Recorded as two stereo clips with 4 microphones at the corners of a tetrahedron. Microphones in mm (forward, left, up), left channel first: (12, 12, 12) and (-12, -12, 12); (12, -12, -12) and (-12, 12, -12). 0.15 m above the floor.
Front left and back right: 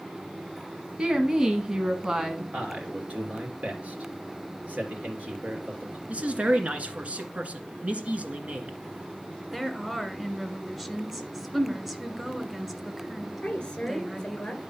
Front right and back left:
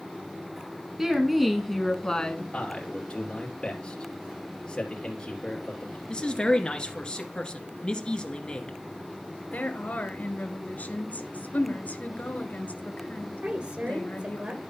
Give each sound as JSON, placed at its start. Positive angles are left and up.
{"t": 1.0, "sound": "a woman speaking", "azimuth_deg": -165, "distance_m": 1.3}
{"t": 2.5, "sound": "a man speaking", "azimuth_deg": -105, "distance_m": 3.0}
{"t": 6.1, "sound": "a man speaking", "azimuth_deg": -105, "distance_m": 1.7}
{"t": 9.5, "sound": "a woman speaking", "azimuth_deg": -55, "distance_m": 1.8}
{"t": 13.4, "sound": "a woman speaking", "azimuth_deg": 105, "distance_m": 2.5}